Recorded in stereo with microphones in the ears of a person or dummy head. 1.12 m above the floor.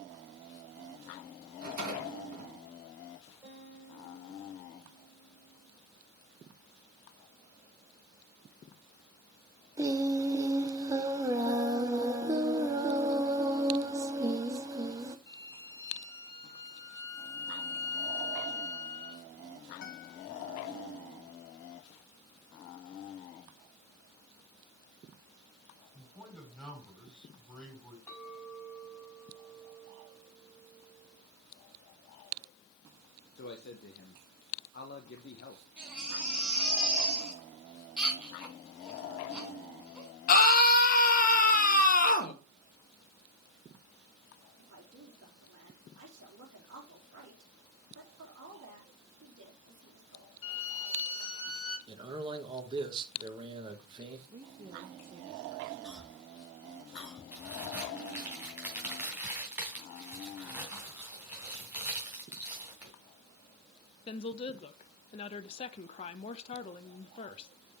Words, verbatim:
So I said to him, Allah give thee health. Ah! I do just land. I shall look an awful fright. But for all that, he did as he was told. And underlying all this, there ran a faint Denzil did look, and uttered a second cry more startling than the first.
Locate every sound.
1.6 s a rattle: 45° right (ahead or behind), 2 m
3.4 s a guitar: 10° right (ahead or behind), 3.5 m
9.8 s singing: 20° right (ahead or behind), 0.6 m
15.3 s a violin: 15° left (ahead or behind), 0.7 m
19.8 s a guitar: 60° left (ahead or behind), 1.3 m
25.9 s a man speaking: 5° left (ahead or behind), 4 m
28.1 s a clink: 10° left (ahead or behind), 4 m
33.4 s a man speaking: 50° left (ahead or behind), 0.8 m
35.8 s a baby crying: 5° right (ahead or behind), 2 m
40.3 s a scream: 45° left (ahead or behind), 0.9 m
44.6 s a woman speaking: 65° right (ahead or behind), 2.5 m
50.4 s a violin: 65° left (ahead or behind), 1.8 m
51.9 s a man speaking: 25° right (ahead or behind), 1.1 m
54.3 s a woman speaking: 20° right (ahead or behind), 1.2 m
55.8 s a cough: centre (ahead or behind), 4 m
57.3 s a crack: 10° right (ahead or behind), 2 m
64.1 s a woman speaking: 30° left (ahead or behind), 0.5 m